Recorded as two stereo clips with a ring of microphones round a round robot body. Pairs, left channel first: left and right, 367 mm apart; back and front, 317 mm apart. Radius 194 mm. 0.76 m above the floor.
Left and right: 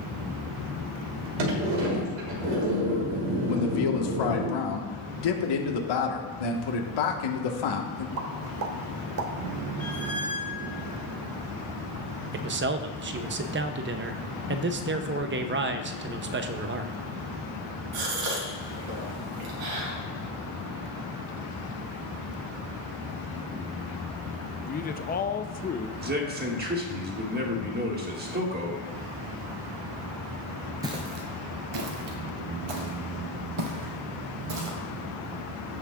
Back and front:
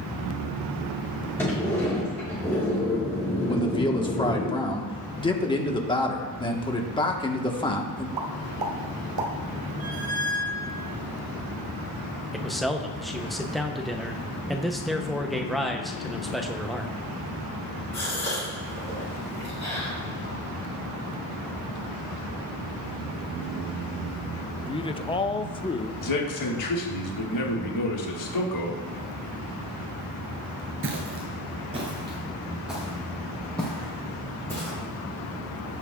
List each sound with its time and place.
1.4 s a sliding door: 95° right, 2 m
3.5 s a man speaking: 105° left, 1.5 m
8.2 s a pop: 40° right, 0.9 m
9.8 s a squeak: 5° left, 1.4 m
12.3 s a man speaking: 90° right, 0.7 m
17.9 s a gasp: 105° right, 2.5 m
24.7 s a man speaking: 125° left, 0.6 m
26.0 s a man speaking: 155° right, 1.8 m
30.8 s footsteps: 15° right, 0.8 m; by 34.8 s 95° right, 2.5 m